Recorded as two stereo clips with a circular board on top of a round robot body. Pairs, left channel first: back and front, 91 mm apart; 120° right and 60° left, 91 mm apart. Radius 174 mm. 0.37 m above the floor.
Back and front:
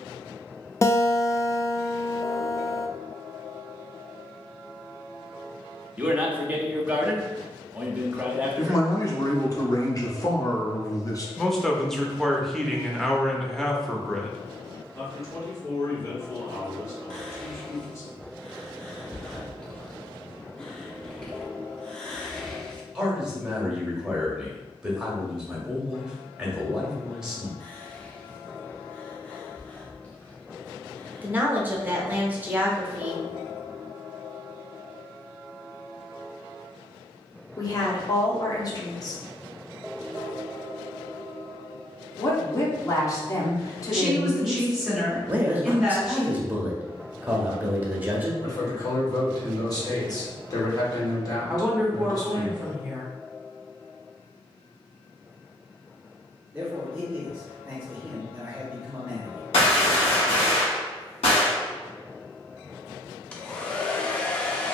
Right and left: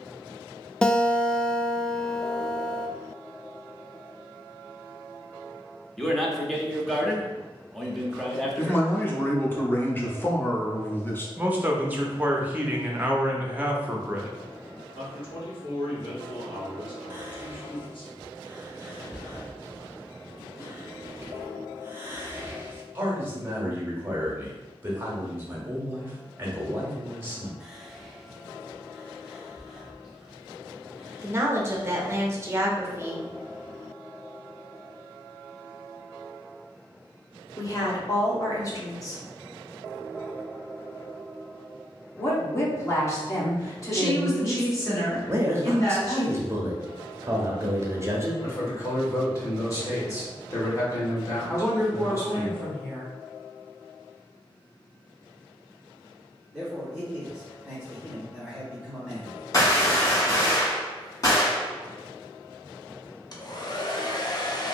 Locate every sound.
0.8 s a guitar: 170° left, 0.5 m
6.0 s a man speaking: 35° right, 0.8 m
8.6 s a man speaking: 175° right, 0.9 m
11.4 s a man speaking: 95° left, 0.8 m
14.9 s a man speaking: 125° right, 1.7 m
17.1 s whispering: 100° left, 1.1 m
22.9 s a man speaking: 65° left, 1.1 m
27.6 s whispering: 135° left, 1.2 m
31.2 s a woman speaking: 45° left, 0.9 m
37.6 s a woman speaking: 155° right, 1.3 m
42.2 s a woman speaking: 155° right, 1.3 m
43.9 s a woman speaking: 80° right, 1.9 m
45.3 s a man speaking: 50° left, 1.0 m
48.4 s a man speaking: 160° right, 1.6 m
51.5 s a woman speaking: 60° right, 1.1 m
56.5 s a man speaking: 45° right, 1.5 m
59.5 s a gunshot: 170° right, 0.8 m
63.3 s a hair dryer: 105° right, 0.8 m